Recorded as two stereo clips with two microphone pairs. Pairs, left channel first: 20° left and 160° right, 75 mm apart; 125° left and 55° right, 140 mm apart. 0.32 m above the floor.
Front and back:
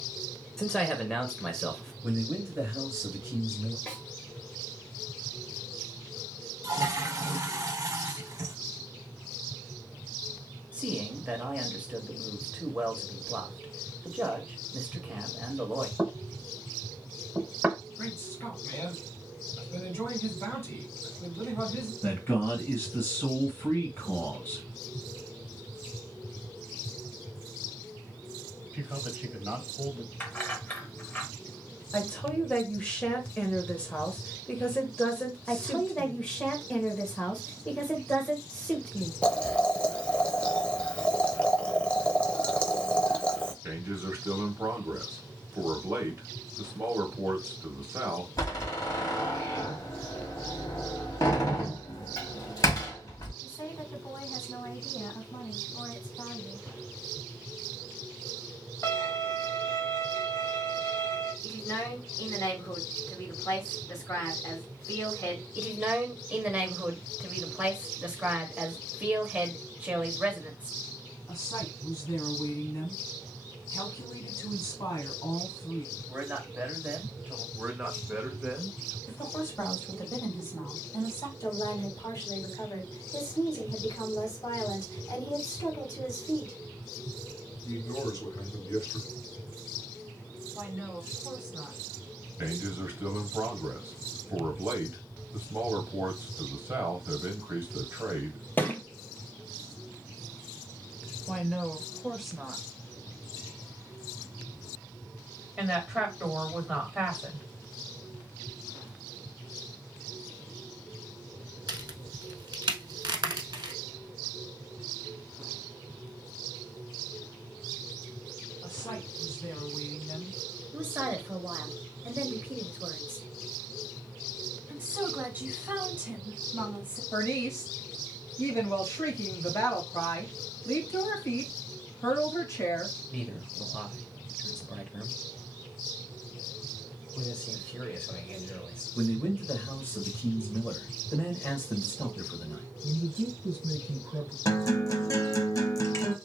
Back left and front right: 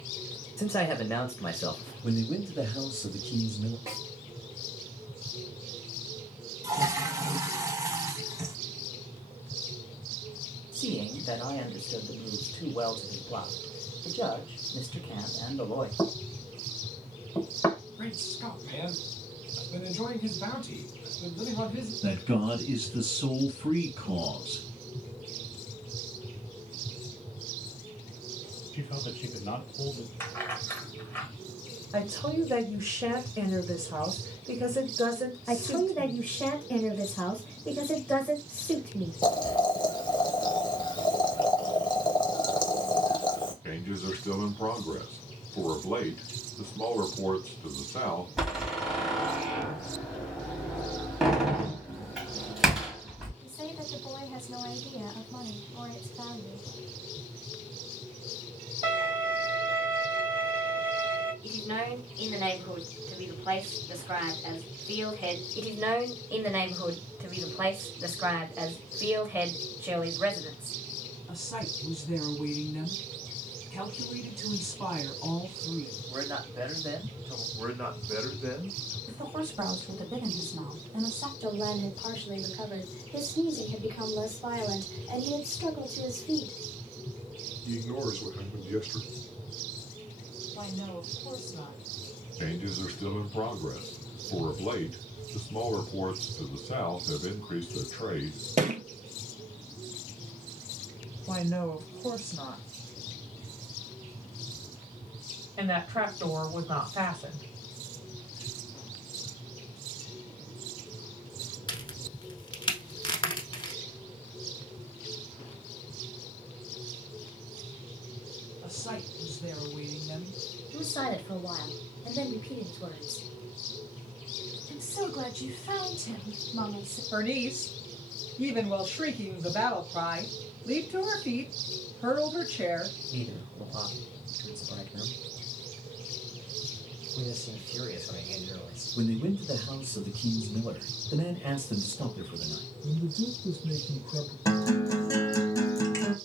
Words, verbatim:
Since I have announced myself... When they went to the house of the king's milk... Seeing that I understood the moves too well to be bluffed, the judge, Mister Camp, and the lawyer... Great Scott, man. I've been enjoying his bounty. I've been living on his... That God is the sole free cause. She felt that she could not hold it. I tell you that you shan't enter this house because it doesn't I suit tell you that you shan't enter this house because it doesn't suit me. Changes are still in progress. For of late, the smaller ports to the south You say that the boy has no idea of money or its value. It is known in the neighbourhood to be the place described as Fieldhead. It is known in the neighbourhood to be the place described as Fieldhead Shirley's residence. A sight was there awaiting them, calculated to inspire all three. Were it not better then? Were it not better then? If the horse browsed with a bit in his mouth, and the Sacto land had partially recovered, his sneezing had become less violent, and he had struggled to his feet. He ignores what happened yesterday. Why, no, of course not. Changes are still in progress. For of late, the smaller ports to the south have increased their trade. Why, no, of course not. And that trapdoor was not fastened. A sight was there awaiting them. He was silent for a while, and then repeated his words. I'm so glad you found him, Mama. Bernice, even while shrieking the battle cry, leaped to her feet, hurdled her chair. Neither will I, returns the bridegroom. Lena seemed furious when I handed her list. When they went to the house of the king's miller, the man asked them to stop there for the night. When the Duke was making preparations...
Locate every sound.
0.6 s a man speaking: 90° left, 0.9 m
2.0 s a man speaking: 120° right, 1.7 m
3.9 s a snare drum: 30° right, 1.4 m
6.6 s a toilet flushing: 120° right, 0.5 m
10.7 s a man speaking: 140° left, 1.0 m
16.0 s knocking: 165° left, 0.6 m
18.0 s a man speaking: 60° left, 2 m
22.0 s a man speaking: 25° right, 1.8 m
28.7 s a man speaking: 130° left, 1.4 m
30.2 s keys jangling: 65° left, 0.9 m
31.9 s a woman speaking: 25° right, 1.1 m
35.5 s a woman speaking: 60° left, 0.9 m
39.2 s boiling: 85° left, 0.6 m
43.6 s a man speaking: 175° right, 1.1 m
48.4 s a door slam: 35° left, 1.7 m
53.4 s a woman speaking: 45° left, 2 m
58.8 s a violin: 15° right, 1.7 m
61.4 s a woman speaking: 15° left, 2 m
65.5 s a woman speaking: 110° right, 1.1 m
71.3 s a woman speaking: 40° left, 2 m
76.1 s a man speaking: 110° right, 1.7 m
77.5 s a man speaking: 100° right, 0.9 m
79.1 s a woman speaking: 10° right, 1.9 m
81.4 s a woman speaking: 5° left, 1.9 m
87.6 s a man speaking: 35° left, 1.9 m
90.5 s a woman speaking: 130° left, 1.7 m
92.4 s a man speaking: 150° left, 1.4 m
98.6 s a thud: 40° right, 0.5 m
101.3 s a woman speaking: 115° left, 0.8 m
105.6 s a woman speaking: 85° right, 1.5 m
111.7 s a crack: 175° right, 0.7 m
118.6 s a woman speaking: straight ahead, 1.7 m
120.7 s a woman speaking: 165° left, 1.1 m
124.7 s a woman speaking: 145° left, 1.8 m
127.1 s a woman speaking: 20° left, 1.5 m
133.1 s a man speaking: 55° right, 0.9 m
137.2 s a man speaking: 85° left, 1.5 m
138.9 s a man speaking: 5° left, 1.3 m
142.8 s a man speaking: 110° right, 1.7 m
144.4 s a guitar: 65° left, 0.5 m